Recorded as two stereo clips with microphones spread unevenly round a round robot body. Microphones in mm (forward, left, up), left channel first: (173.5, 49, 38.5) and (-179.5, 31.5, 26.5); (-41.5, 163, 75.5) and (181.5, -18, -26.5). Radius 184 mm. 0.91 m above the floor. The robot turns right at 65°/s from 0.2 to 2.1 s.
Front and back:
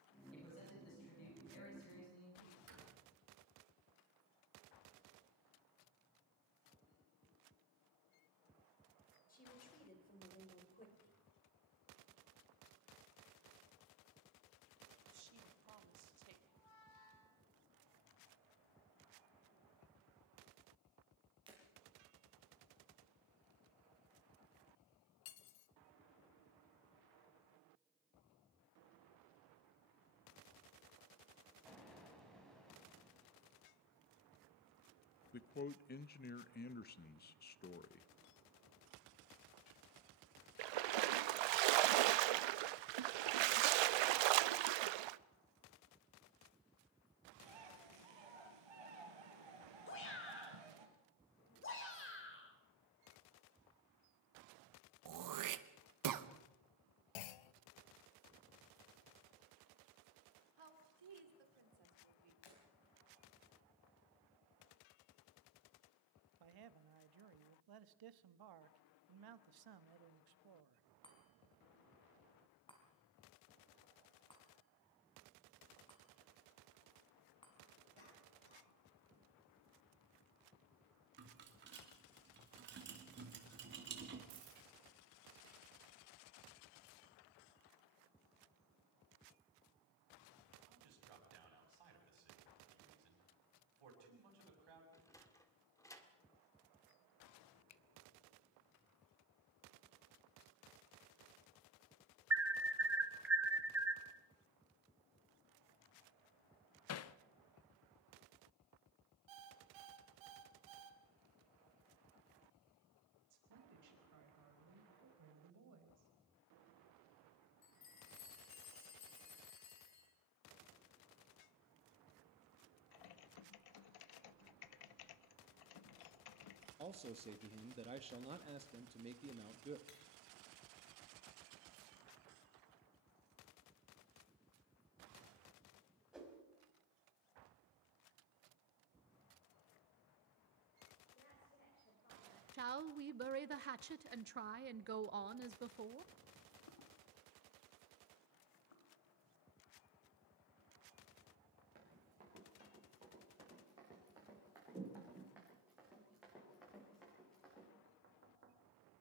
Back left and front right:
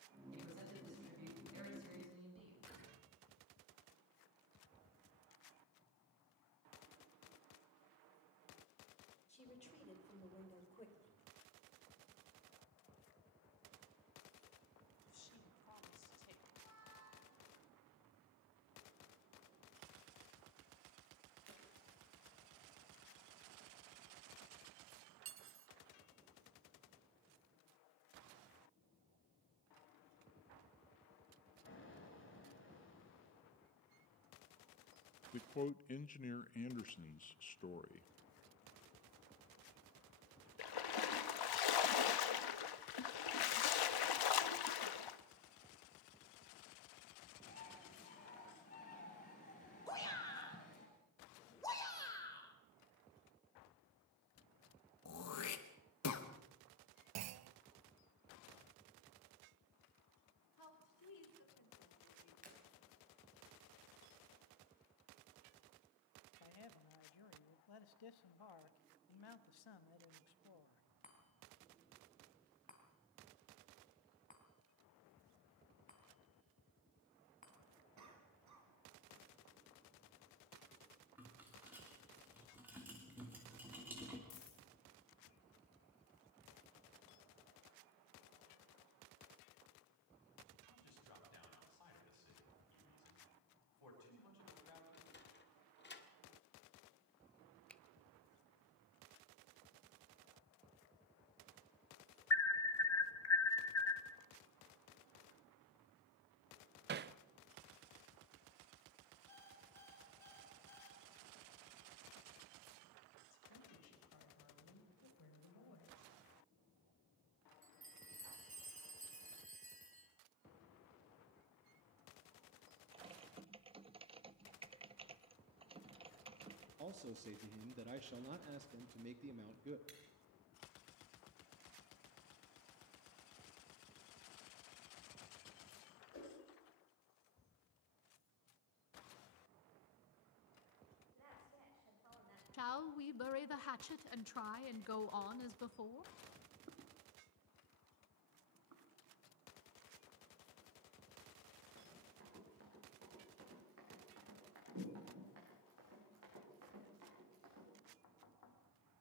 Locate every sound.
0.3 s a man speaking: 85° right, 9.5 m; by 2.6 s 30° left, 9.5 m
2.7 s a door slam: 130° right, 7 m
9.3 s a woman speaking: 70° left, 5 m
15.1 s a woman speaking: 175° left, 2 m
16.5 s a squeak: straight ahead, 5.5 m
21.5 s breaking glass: 100° right, 5 m
25.2 s cutlery clinking: 10° left, 1.0 m
31.6 s an explosion: 90° left, 6 m
35.3 s a man speaking: 70° left, 0.6 m
40.6 s a splash: 175° left, 0.7 m
47.4 s a bird: 155° right, 3.5 m
49.9 s a shout: 60° left, 4.5 m
55.0 s throat clearing: 165° right, 1.1 m
57.1 s a clunk: 5° right, 0.5 m
60.6 s a woman speaking: 175° right, 3.5 m
62.4 s breaking glass: 25° left, 4.5 m
66.4 s a man speaking: 160° left, 1.2 m
71.0 s a chime: 80° left, 4.5 m
78.0 s a cough: 15° right, 6 m
81.2 s a rattle: 115° right, 2.5 m
84.3 s a dropped coin: 165° left, 4 m
90.7 s a man speaking: straight behind, 7 m
94.9 s a sliding door: 85° left, 1.9 m
97.7 s a finger snap: 45° left, 1.0 m
102.3 s an alarm: 100° left, 1.8 m
106.9 s hammering: 35° right, 0.6 m
109.3 s an alarm clock: 135° right, 2 m
113.3 s a woman speaking: 145° left, 5 m
117.6 s a chime: 30° left, 5 m
122.9 s typing on a keyboard: 30° left, 0.7 m
126.8 s a man speaking: 105° right, 0.9 m
129.9 s breaking glass: straight ahead, 4.5 m
136.1 s a whoosh: 95° left, 5.5 m
141.2 s a woman speaking: 65° right, 4 m
142.5 s a woman speaking: 170° left, 0.6 m
146.3 s footsteps: 35° left, 1.6 m; by 150.7 s 20° right, 5.5 m
151.8 s running footsteps: 110° right, 6 m; by 157.7 s 85° right, 8.5 m
157.8 s knocking: 125° left, 3 m